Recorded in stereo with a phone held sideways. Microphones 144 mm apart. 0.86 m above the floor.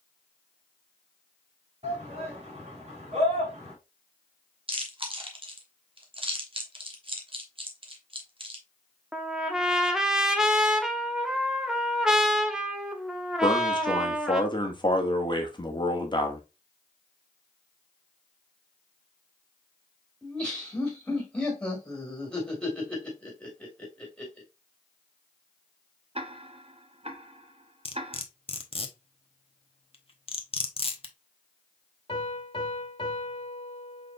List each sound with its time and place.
1.8 s a shout: 50° right (ahead or behind), 3.5 m
4.7 s chewing: 40° right (ahead or behind), 1.1 m
9.1 s a trumpet: 5° right (ahead or behind), 0.7 m
13.4 s a man speaking: 30° left (ahead or behind), 1.3 m
20.2 s laughter: 5° left (ahead or behind), 3 m
26.1 s ticking: 40° right (ahead or behind), 0.7 m
27.9 s cutlery clinking: 40° left (ahead or behind), 0.7 m
32.1 s a piano: 35° left (ahead or behind), 1.6 m